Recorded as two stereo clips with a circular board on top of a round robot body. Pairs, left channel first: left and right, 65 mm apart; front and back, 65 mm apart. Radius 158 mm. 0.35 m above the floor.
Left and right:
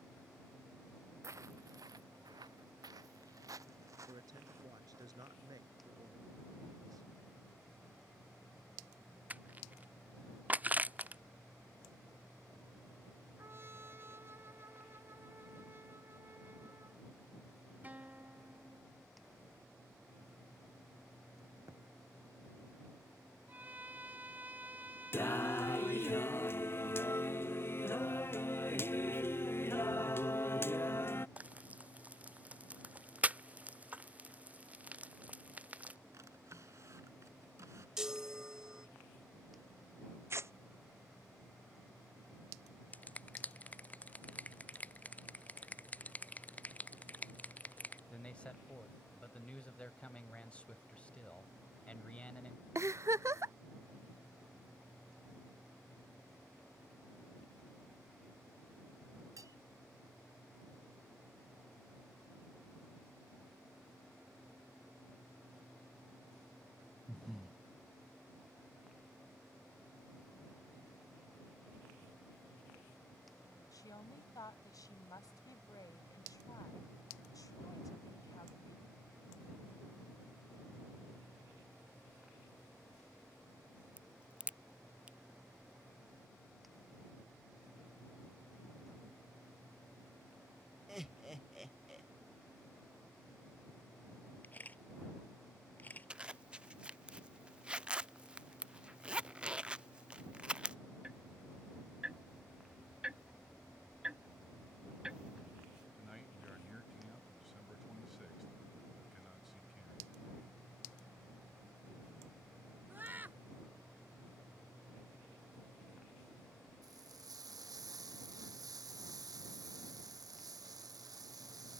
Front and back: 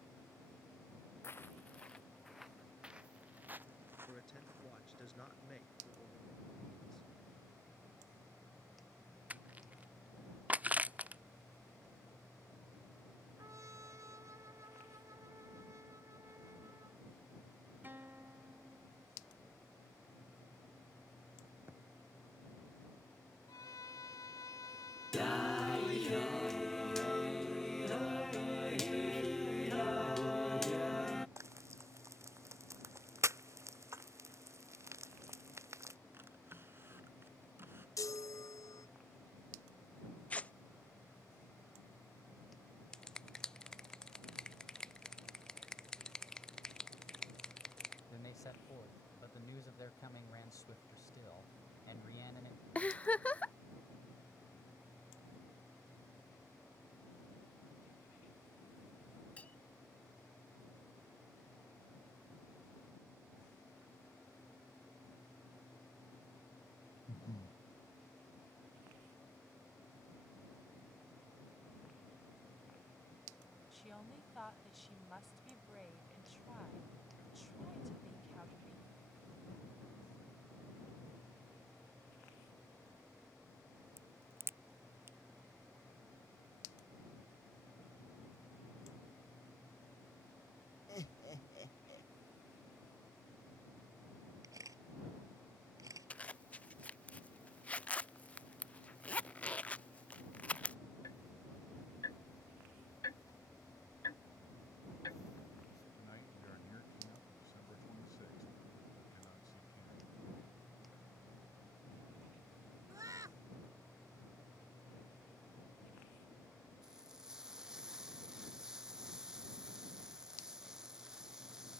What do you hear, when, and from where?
1.2 s footsteps: 50° right; by 5.1 s 135° right
4.1 s a man speaking: 80° right
9.3 s crushing: 135° right
13.4 s a trumpet: 140° right
17.8 s a guitar: 140° right
21.7 s a thud: 125° right
23.5 s a violin: 25° right
25.1 s singing: 85° left
31.4 s frying: 150° right
36.1 s a drawer: 130° right
38.0 s a chime: 10° right
40.3 s tearing paper: 60° right
42.9 s a finger snap: 65° left
48.1 s a man speaking: 20° left
52.8 s a giggle: 65° right
59.4 s a bell: 65° right
67.1 s breathing: straight ahead
73.7 s a woman speaking: 90° left
84.0 s a crack: 150° right
90.9 s laughter: 5° right
94.4 s a camera shutter: 155° left
96.1 s a zipper: 40° right
101.0 s ticking: 15° right
105.9 s a man speaking: 5° right
112.9 s a scream: 150° right
116.8 s frying: 100° right